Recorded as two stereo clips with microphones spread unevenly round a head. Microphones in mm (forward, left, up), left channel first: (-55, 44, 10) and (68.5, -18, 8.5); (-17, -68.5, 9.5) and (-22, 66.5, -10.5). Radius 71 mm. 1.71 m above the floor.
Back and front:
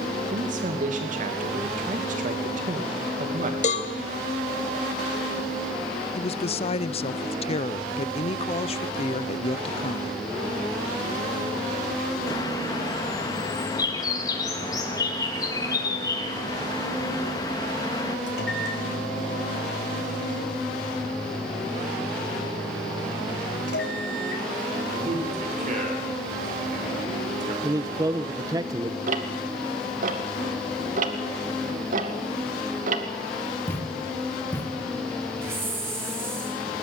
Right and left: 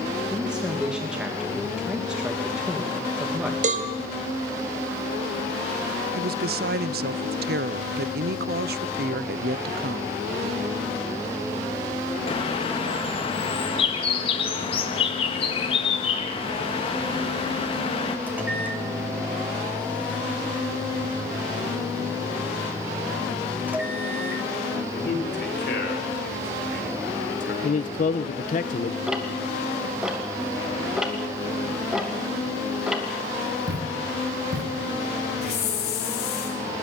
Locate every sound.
0.3 s a man speaking: 5° left, 3 m
3.6 s a cowbell: 125° left, 3 m
6.2 s a woman speaking: 105° left, 0.8 m
12.3 s a bird: 140° right, 3 m
18.3 s a microwave: 170° left, 4 m
24.9 s a man speaking: 70° right, 7.5 m
27.6 s a man speaking: 90° right, 1.0 m
29.1 s ticking: 5° left, 2.5 m
33.7 s a thud: 80° left, 3.5 m
35.4 s a hiss: 100° right, 6 m